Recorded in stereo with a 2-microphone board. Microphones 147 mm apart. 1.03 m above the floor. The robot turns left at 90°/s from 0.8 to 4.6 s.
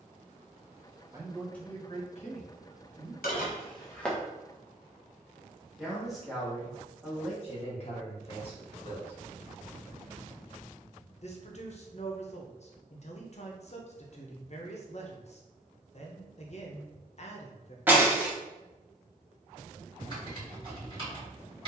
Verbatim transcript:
I'm going to be a great king. Down this gallery, a late gin covered in dance was built. This produced no results until he tried substituting various letters, then again adding various.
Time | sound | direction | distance
1.1 | a man speaking | 155° right | 1.0 m
3.2 | dishes clattering | 80° left | 0.7 m
5.8 | a man speaking | centre (ahead or behind) | 1.6 m
7.4 | a man speaking | 45° left (ahead or behind) | 1.2 m
11.2 | a man speaking | 50° left (ahead or behind) | 0.6 m
17.9 | breaking glass | 10° right (ahead or behind) | 0.8 m
20.0 | typing on a keyboard | 35° right (ahead or behind) | 1.8 m